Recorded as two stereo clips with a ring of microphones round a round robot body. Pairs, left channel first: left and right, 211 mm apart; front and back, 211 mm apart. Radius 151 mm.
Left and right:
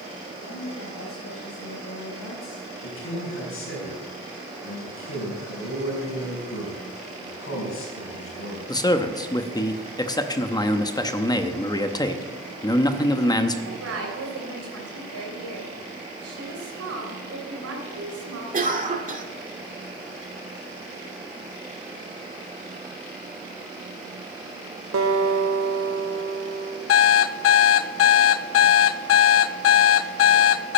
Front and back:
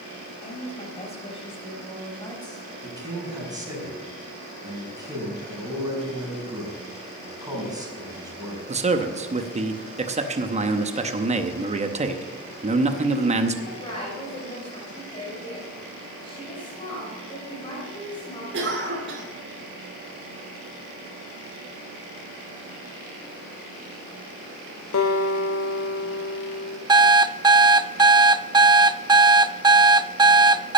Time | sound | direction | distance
0.4 | a woman speaking | 55° left | 4 m
2.8 | a man speaking | 110° left | 5.5 m
8.7 | a man speaking | 150° left | 0.8 m
13.7 | a woman speaking | 75° right | 3 m
18.5 | a cough | 140° right | 2 m
24.9 | a guitar | 40° right | 0.7 m
26.9 | an alarm clock | 110° left | 0.5 m